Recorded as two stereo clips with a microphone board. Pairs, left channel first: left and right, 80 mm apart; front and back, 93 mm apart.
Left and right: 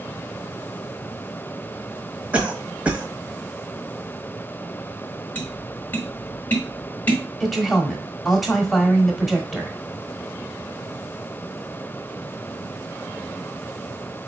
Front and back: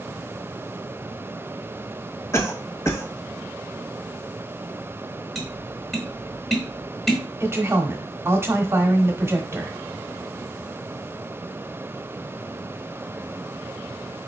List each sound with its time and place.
2.3 s a cough: 30° right, 1.3 m
5.3 s tapping: 80° left, 1.1 m
7.4 s a woman speaking: straight behind, 1.1 m